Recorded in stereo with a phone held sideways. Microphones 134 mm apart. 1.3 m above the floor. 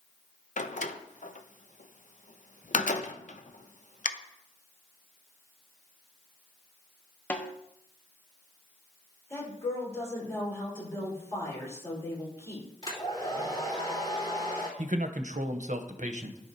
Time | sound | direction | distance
0.6 | a door slam | 65° left (ahead or behind) | 0.6 m
7.3 | a snare drum | 15° left (ahead or behind) | 0.9 m
9.3 | a woman speaking | 20° left (ahead or behind) | 4.5 m
12.8 | a hair dryer | 30° left (ahead or behind) | 3 m
14.8 | a man speaking | 65° right (ahead or behind) | 0.8 m